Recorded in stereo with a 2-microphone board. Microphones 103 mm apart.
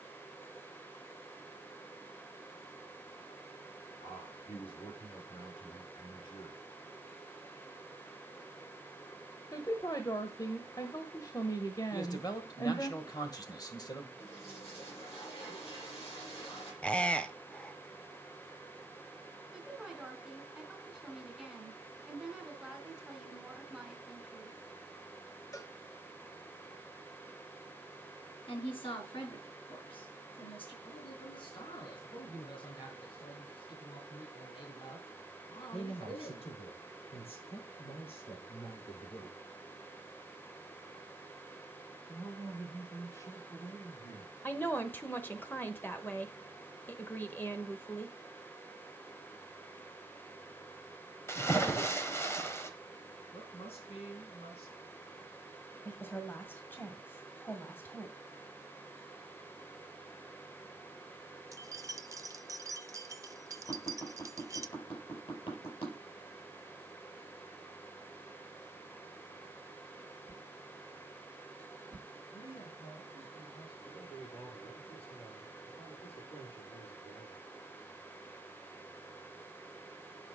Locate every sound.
4.0 s a man speaking: 70° left (ahead or behind), 4 m; by 6.6 s 45° left (ahead or behind), 4.5 m
9.5 s a woman speaking: 35° left (ahead or behind), 1.0 m
11.9 s a man speaking: 40° left (ahead or behind), 1.6 m
14.2 s a toilet flushing: 65° left (ahead or behind), 7 m
16.8 s a squeak: 10° left (ahead or behind), 0.5 m
19.5 s a woman speaking: 5° right (ahead or behind), 2.5 m
25.5 s a cowbell: 35° left (ahead or behind), 0.9 m
28.5 s a woman speaking: 60° left (ahead or behind), 4 m
30.9 s a man speaking: 55° left (ahead or behind), 3 m
35.7 s a man speaking: 65° left (ahead or behind), 6 m
42.1 s a man speaking: 30° left (ahead or behind), 3 m
44.4 s a woman speaking: 20° left (ahead or behind), 0.9 m
51.3 s a splash: 25° left (ahead or behind), 1.4 m
53.3 s a woman speaking: 70° left (ahead or behind), 4 m
55.9 s a woman speaking: 20° left (ahead or behind), 1.8 m
61.5 s keys jangling: 30° right (ahead or behind), 0.6 m
63.7 s tapping: 60° left (ahead or behind), 4.5 m
70.3 s a whoosh: 40° right (ahead or behind), 2 m
72.3 s a man speaking: 55° left (ahead or behind), 7 m
73.8 s a man speaking: 75° left (ahead or behind), 7.5 m